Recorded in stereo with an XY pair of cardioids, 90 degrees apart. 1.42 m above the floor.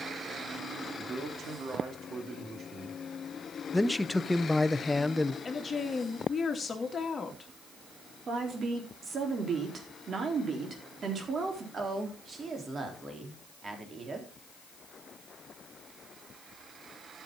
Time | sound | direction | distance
1.0 | a man speaking | 60° right | 2.5 m
3.7 | a man speaking | 10° left | 0.8 m
5.5 | a woman speaking | 40° left | 2.5 m
8.3 | a woman speaking | 50° right | 4 m
11.7 | a woman speaking | 40° right | 3.5 m